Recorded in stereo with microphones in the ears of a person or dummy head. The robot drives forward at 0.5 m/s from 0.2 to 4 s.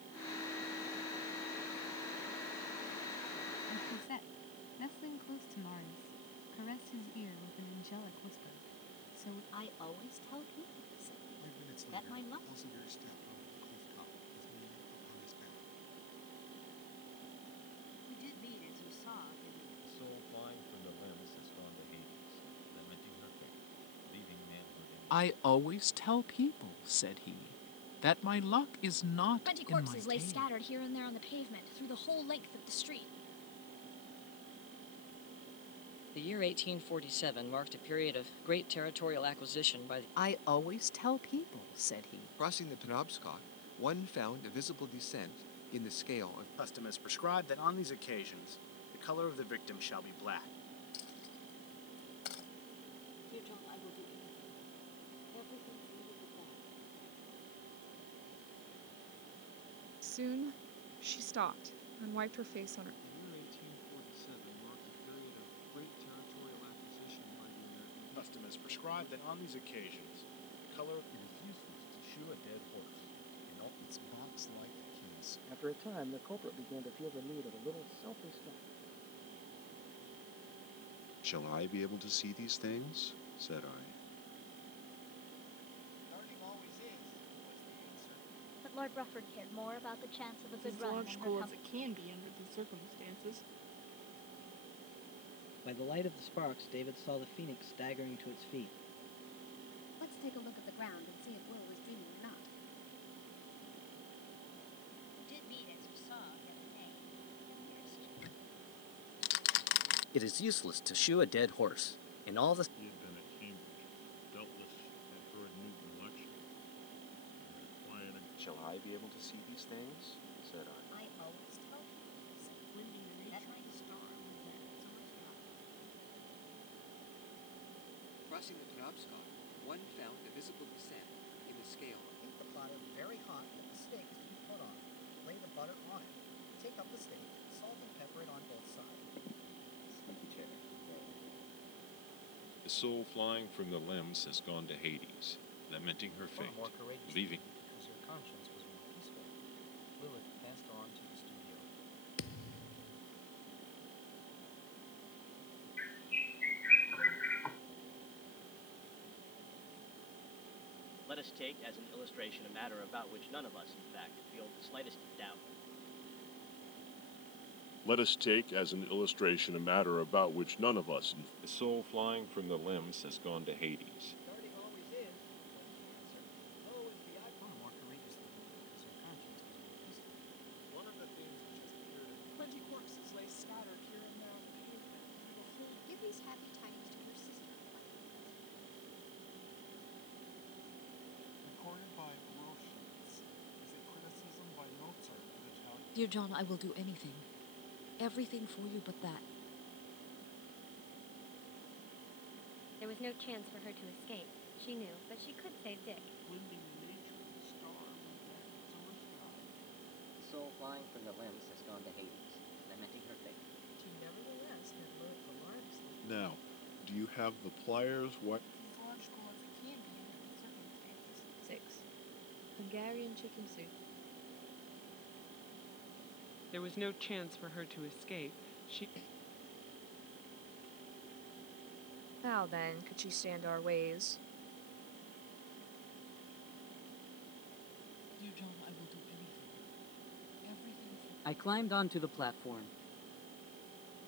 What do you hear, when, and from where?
3.7 s a woman speaking: 45° left (ahead or behind)
9.5 s a woman speaking: 30° left (ahead or behind)
11.4 s a man speaking: 60° left (ahead or behind)
18.1 s a woman speaking: 50° left (ahead or behind)
19.8 s a man speaking: 75° left (ahead or behind)
25.1 s a woman speaking: 60° left (ahead or behind)
29.4 s a woman speaking: 70° left (ahead or behind)
36.1 s a man speaking: 50° left (ahead or behind)
40.2 s a woman speaking: 50° left (ahead or behind)
42.4 s a man speaking: 80° left
46.6 s a man speaking: 70° left (ahead or behind)
50.9 s a dropped coin: 55° left (ahead or behind)
53.3 s a woman speaking: 35° left (ahead or behind)
60.0 s a woman speaking: 60° right (ahead or behind)
63.0 s a man speaking: 75° left (ahead or behind)
68.2 s a man speaking: 55° left (ahead or behind)
71.1 s a man speaking: 65° left (ahead or behind)
73.8 s a man speaking: 75° left (ahead or behind)
75.5 s a man speaking: 5° right (ahead or behind)
81.2 s a man speaking: 75° left (ahead or behind)
86.1 s a man speaking: 40° left (ahead or behind)
88.6 s a woman speaking: 5° left (ahead or behind)
90.5 s a woman speaking: 40° right (ahead or behind)
95.7 s a man speaking: 45° left (ahead or behind)
100.0 s a woman speaking: 75° left (ahead or behind)
105.2 s a woman speaking: 55° left (ahead or behind)
108.2 s ticking: 55° left (ahead or behind)
110.1 s a man speaking: 70° left (ahead or behind)
112.8 s a man speaking: 50° left (ahead or behind)
118.4 s a man speaking: 30° left (ahead or behind)
120.9 s a woman speaking: 40° left (ahead or behind)
122.7 s a man speaking: 60° left (ahead or behind)
128.3 s a man speaking: 55° left (ahead or behind)
132.2 s a man speaking: 55° left (ahead or behind)
139.2 s a squeak: 40° left (ahead or behind)
142.7 s a man speaking: 65° left (ahead or behind)
146.4 s a man speaking: 30° left (ahead or behind)
152.2 s a thud: 85° left
155.8 s a bird: 10° left (ahead or behind)
161.1 s a man speaking: centre (ahead or behind)
167.8 s a man speaking: 25° left (ahead or behind)
171.4 s a man speaking: 40° right (ahead or behind)
174.3 s a man speaking: 50° left (ahead or behind)
177.4 s a man speaking: 55° left (ahead or behind)
180.7 s a man speaking: 85° left
182.4 s a woman speaking: 65° left (ahead or behind)
185.9 s a woman speaking: 80° left
191.4 s a man speaking: 35° left (ahead or behind)
195.9 s a woman speaking: 65° left (ahead or behind)
202.8 s a woman speaking: 10° left (ahead or behind)
206.3 s a man speaking: 35° left (ahead or behind)
210.2 s a man speaking: 15° right (ahead or behind)
213.8 s a woman speaking: 70° left (ahead or behind)
216.0 s a man speaking: 50° left (ahead or behind)
218.5 s a woman speaking: 45° left (ahead or behind)
221.4 s a woman speaking: 50° right (ahead or behind)
226.5 s a woman speaking: 5° left (ahead or behind)
229.0 s a snare drum: 50° left (ahead or behind)
232.2 s a woman speaking: 50° right (ahead or behind)
238.2 s a woman speaking: 55° left (ahead or behind)
241.2 s a man speaking: 20° left (ahead or behind)